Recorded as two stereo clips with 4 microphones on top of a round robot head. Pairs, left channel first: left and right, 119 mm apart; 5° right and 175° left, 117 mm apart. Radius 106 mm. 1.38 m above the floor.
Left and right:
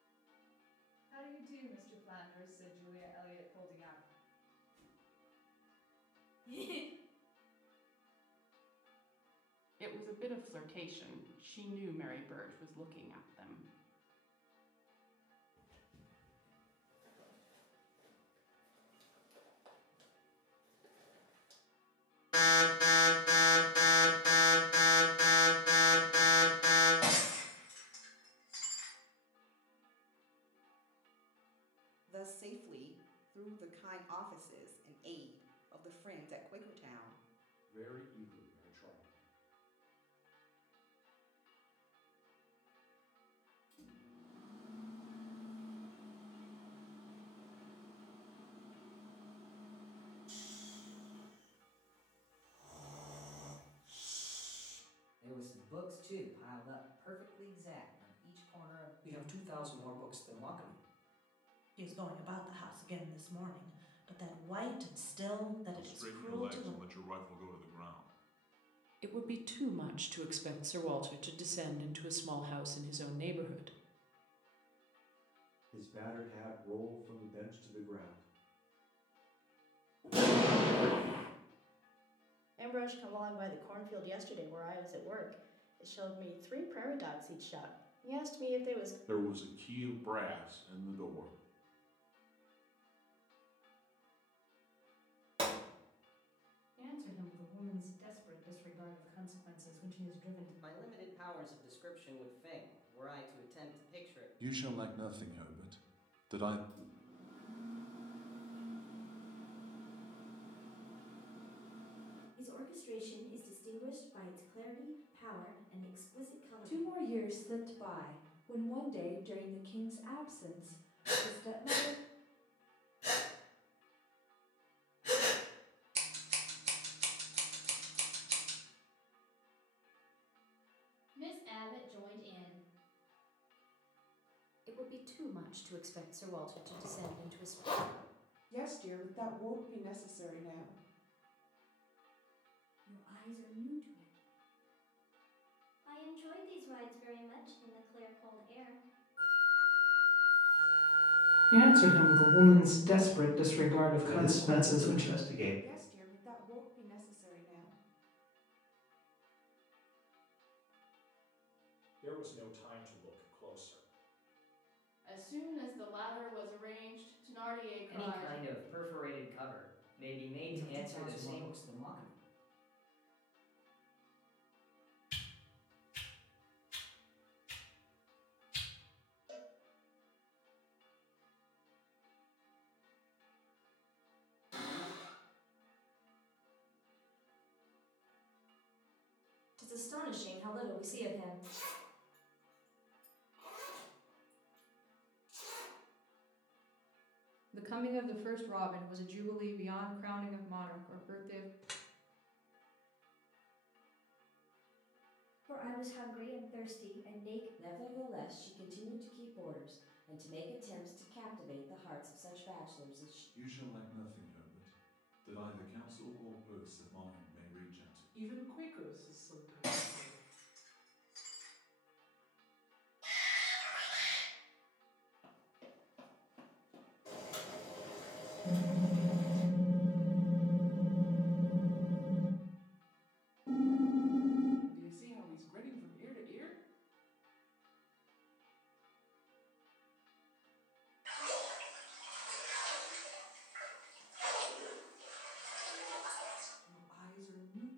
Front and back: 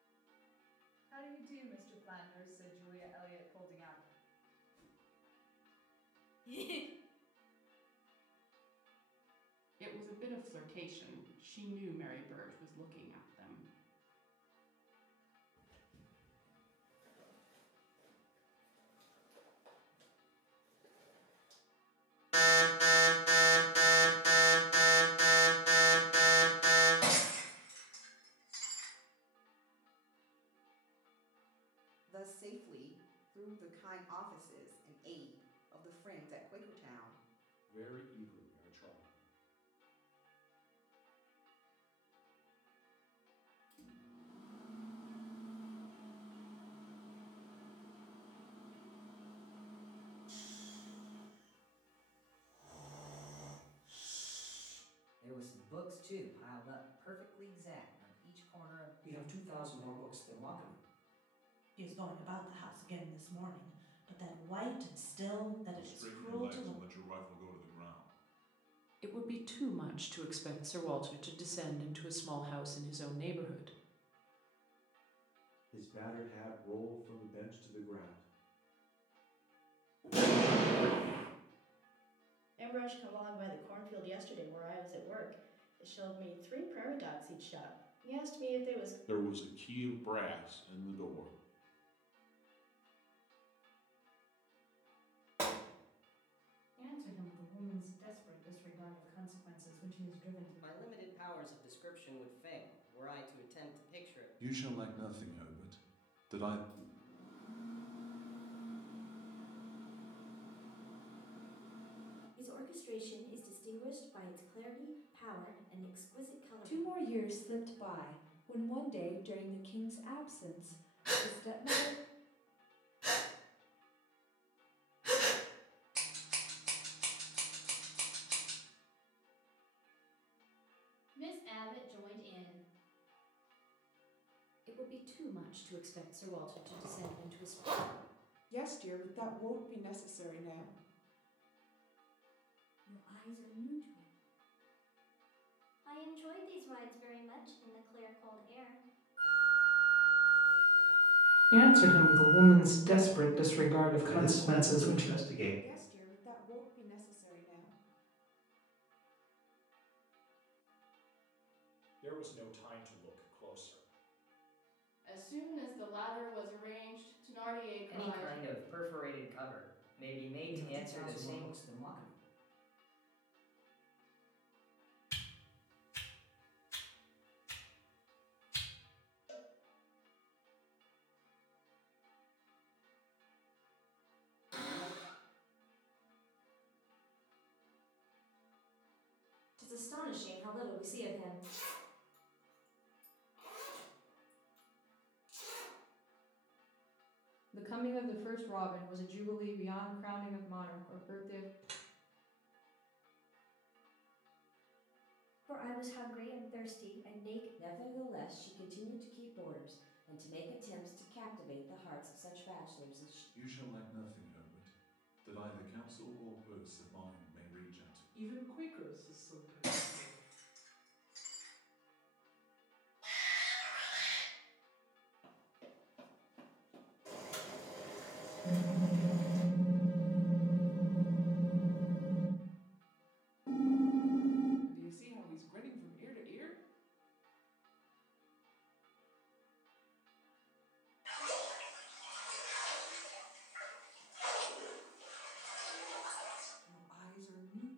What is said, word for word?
"How do you do, Mister Flanders?" said Julia Elliott, holding out. It was a bit of flirtation. She knew Mary Burge was looking at them. Thus safely through the kind offices and aid of the friends at Quakertown. Very eagerly I tried. There were some books, too, piled up perfectly exact on each corner of... We have two thousand more books than welcome. He was going about the house again this morning, but that white and still, that it is cruel your legs to and let your rifle go to the ground. It would be too much to expect Sir Walter to descend into a small house in his own neighborhood. His battered hat rolled from the bench to the ground. Ambrose came along by the cornfield yesterday where I was at work. It showed me three prairie dogs he'd shot. He asked me if there was... There was a key of brass in the door. Answer him with a woman's desperate disregard of consequences when she is driven to... My limited powers of description would fail were I to attempt to picture it. You shall lack nothing, Herbert. That I... His orchestration is distinguished by its clarity, power, and exquisite color. Two more years slipped by, when one day, during the king's absence, the stepmother... Miss Abbott joined in. It would be too much to expect Sir Walter to descend into a spirit. Yes, dear, but that won't be necessary now. Your eyes are new to it. I enjoyed these rides very much in the clear, cold air. He answered him with a woman's desperate disregard of consequences when she investigate. Yes, dear, but that won't be necessary now. There was no time to look closer. As soon as the lather was arranged, Thénardier cried. Any kind of perforated cover may be made to answer the same books than welcome. It's astonishing how little we see of him. The coming of the first Robin was a jubilee beyond crowning of monarch or birthday of... For I was hungry and thirsty and naked. Nevertheless, she continued to keep orders and to make attempts to captivate the hearts of such bachelors as she... You shall lack nothing, Herbert, that either counsel or purse of mine may reach out. Even Quakers is sometimes... Do you see how he's grinning from ear to ear? Your eyes are new to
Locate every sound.
1.1 s a woman speaking: 70° left, 1.1 m
3.0 s a whoosh: 110° right, 1.8 m
6.5 s a giggle: 15° left, 0.6 m
9.8 s a woman speaking: 165° right, 0.8 m
15.6 s footsteps: 5° right, 1.5 m; by 21.6 s 140° right, 3 m
22.3 s an alarm: 30° left, 1.9 m
27.0 s breaking glass: 10° left, 1.6 m
32.1 s a woman speaking: 120° right, 0.6 m
37.7 s a man speaking: 20° left, 1.0 m
43.7 s a microwave: 20° left, 2.0 m
50.3 s snoring: 115° right, 2.5 m
55.2 s a man speaking: 45° right, 1.3 m
59.0 s a man speaking: 135° right, 1.4 m
61.8 s a woman speaking: 140° right, 1.2 m
65.7 s a man speaking: 170° right, 0.9 m
69.0 s a woman speaking: 95° right, 0.5 m
75.7 s a man speaking: 30° right, 0.6 m
80.0 s an explosion: 45° right, 1.1 m
82.6 s a woman speaking: 150° right, 0.8 m
89.1 s a man speaking: 20° right, 0.6 m
95.4 s a gunshot: 110° right, 0.6 m
96.8 s a woman speaking: 90° right, 2 m
100.6 s a man speaking: straight ahead, 0.7 m
104.4 s a man speaking: 135° right, 0.6 m
106.7 s a microwave: 45° right, 0.7 m
112.4 s a woman speaking: 45° left, 1.4 m
116.7 s a woman speaking: 20° left, 1.0 m
121.0 s breathing: 75° left, 1.6 m
126.0 s scissors: 100° right, 0.5 m
131.2 s a woman speaking: 35° right, 1.3 m
134.7 s a woman speaking: 155° right, 0.9 m
136.6 s a zipper: 135° left, 0.5 m
138.5 s a woman speaking: 30° left, 0.7 m
142.9 s a woman speaking: 50° right, 0.7 m
145.8 s a woman speaking: 40° left, 1.5 m
149.2 s a flute: 45° right, 0.6 m
151.5 s a woman speaking: 35° left, 2.0 m
154.1 s a man speaking: 50° right, 1.3 m
155.6 s a woman speaking: straight ahead, 1.0 m
162.0 s a man speaking: 20° left, 1.3 m
165.0 s a woman speaking: 15° right, 1.3 m
167.9 s a man speaking: 55° left, 1.7 m
170.5 s a man speaking: 10° right, 0.9 m
175.1 s a whoosh: 55° left, 0.5 m
179.3 s a cowbell: 35° right, 0.7 m
184.5 s a cupboard door: 45° left, 1.7 m
189.6 s a woman speaking: 115° right, 2 m
191.4 s a zipper: 5° left, 1.1 m
197.5 s a woman speaking: 80° right, 0.5 m
201.6 s dripping: straight behind, 0.6 m
205.5 s a woman speaking: 50° left, 2 m
207.6 s a woman speaking: 5° left, 0.7 m
213.3 s a man speaking: 45° left, 1.8 m
218.1 s a woman speaking: 125° right, 2 m
219.6 s breaking glass: 15° left, 1.9 m
223.0 s a shout: 90° right, 2.5 m
225.2 s running footsteps: 40° right, 2.0 m; by 228.0 s 165° right, 1.5 m
227.1 s boiling: 20° left, 2 m
228.4 s typing on a keyboard: 50° left, 1.4 m
234.7 s a woman speaking: 20° left, 1.1 m
241.1 s a splash: 55° right, 0.6 m
246.7 s a woman speaking: 35° left, 1.0 m